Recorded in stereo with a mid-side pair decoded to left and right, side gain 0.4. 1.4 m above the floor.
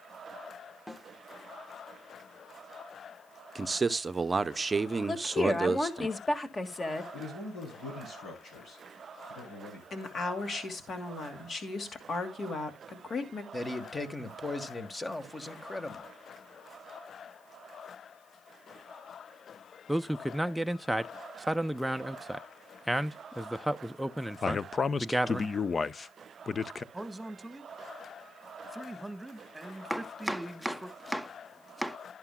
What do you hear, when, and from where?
0.9 s a snare drum: 5° left, 1.5 m
3.5 s a man speaking: 30° right, 0.7 m
5.1 s a woman speaking: 25° left, 1.9 m
7.1 s a man speaking: 65° left, 8.5 m
9.9 s a woman speaking: 50° left, 2.5 m
13.5 s a man speaking: 20° left, 1.4 m
19.9 s a man speaking: 5° right, 0.5 m
24.4 s a man speaking: 40° left, 0.6 m
26.9 s a man speaking: 15° right, 1.6 m
29.9 s chopping: straight ahead, 0.7 m